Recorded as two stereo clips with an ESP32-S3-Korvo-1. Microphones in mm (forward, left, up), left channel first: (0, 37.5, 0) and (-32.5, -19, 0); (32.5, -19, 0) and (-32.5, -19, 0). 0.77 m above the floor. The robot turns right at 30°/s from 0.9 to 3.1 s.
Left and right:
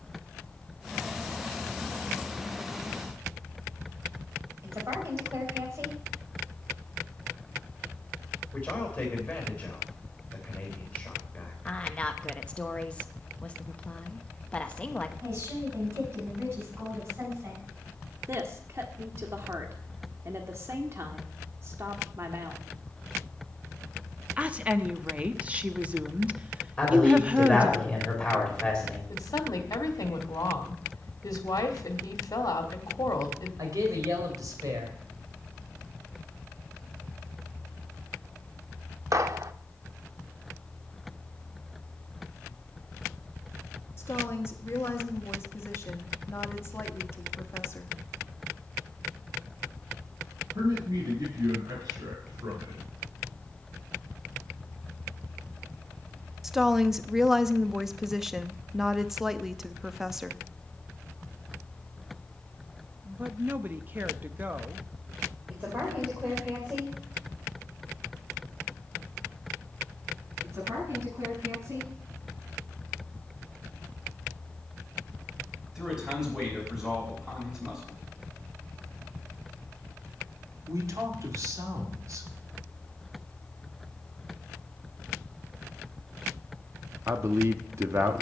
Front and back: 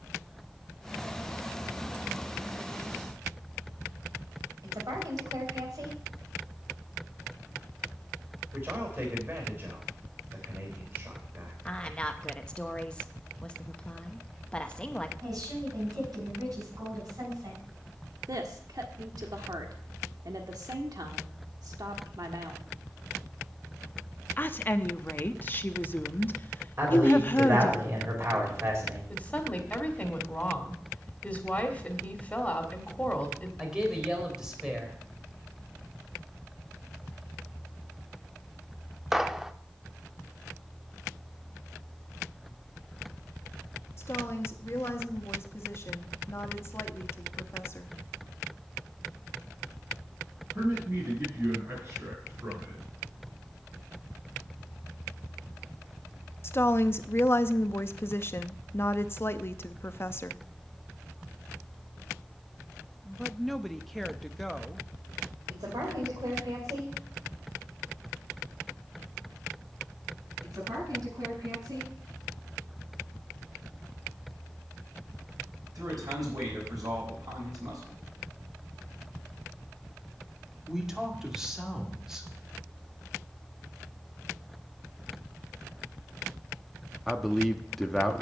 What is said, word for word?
It's a bargain, declared Patsy. Which I'll take advantage of, the Canadian shot back. I'm not good at stories, was the reply. But I sing like... I should have been dipped in the richest gold of sunset. This cut me to the heart, and at the same time stopped my mouth. At any rate, she resumed, I you have heard devoutly in her power to fascinate. But suddenly everything went wrong. His wife and he fell out and quarreled. It... I gave a yell of despair. Stallings, realizing Boyd's position, nodded slightly to the professor. Permit me to give you an extract from it. Stallings, realizing the boy's position, nodded slightly to the professor. But nobody cared to go. It's a bargain, declared Patsy. It's a bargain, declared Patsy. Threw a ton's weight of resolve upon his muzzle. We talked of sounds. I believe devoutly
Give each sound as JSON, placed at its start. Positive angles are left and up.
{"t": 4.6, "sound": "a woman speaking", "azimuth_deg": -160, "distance_m": 3.5}
{"t": 8.5, "sound": "a man speaking", "azimuth_deg": 125, "distance_m": 3.5}
{"t": 11.7, "sound": "a woman speaking", "azimuth_deg": 35, "distance_m": 1.0}
{"t": 15.2, "sound": "a woman speaking", "azimuth_deg": -165, "distance_m": 7.5}
{"t": 18.3, "sound": "a woman speaking", "azimuth_deg": -165, "distance_m": 1.5}
{"t": 24.4, "sound": "a woman speaking", "azimuth_deg": -55, "distance_m": 0.8}
{"t": 26.8, "sound": "a man speaking", "azimuth_deg": 135, "distance_m": 4.0}
{"t": 29.1, "sound": "a woman speaking", "azimuth_deg": 70, "distance_m": 1.5}
{"t": 33.6, "sound": "a man speaking", "azimuth_deg": -100, "distance_m": 3.5}
{"t": 39.1, "sound": "a gunshot", "azimuth_deg": -95, "distance_m": 0.5}
{"t": 44.0, "sound": "a woman speaking", "azimuth_deg": 30, "distance_m": 1.4}
{"t": 50.5, "sound": "a man speaking", "azimuth_deg": -130, "distance_m": 5.0}
{"t": 56.4, "sound": "a woman speaking", "azimuth_deg": -35, "distance_m": 0.6}
{"t": 63.0, "sound": "a woman speaking", "azimuth_deg": -85, "distance_m": 0.6}
{"t": 65.5, "sound": "a woman speaking", "azimuth_deg": 180, "distance_m": 2.5}
{"t": 70.4, "sound": "a woman speaking", "azimuth_deg": -160, "distance_m": 7.5}
{"t": 75.7, "sound": "a man speaking", "azimuth_deg": 165, "distance_m": 4.5}
{"t": 80.7, "sound": "a man speaking", "azimuth_deg": -100, "distance_m": 2.0}
{"t": 87.1, "sound": "a man speaking", "azimuth_deg": -85, "distance_m": 0.9}